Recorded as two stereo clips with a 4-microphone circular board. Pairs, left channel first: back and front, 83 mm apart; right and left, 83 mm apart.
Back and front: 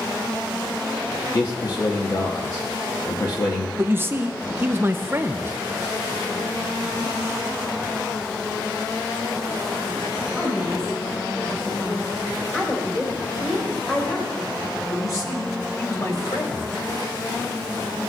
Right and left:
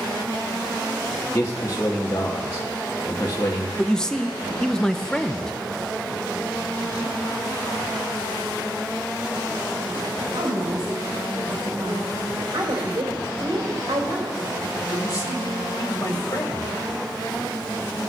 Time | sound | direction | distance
1.3 | a man speaking | 140° right | 1.3 m
3.8 | a man speaking | 15° right | 0.6 m
10.3 | a woman speaking | 100° left | 3.5 m
14.9 | a man speaking | 135° right | 2.5 m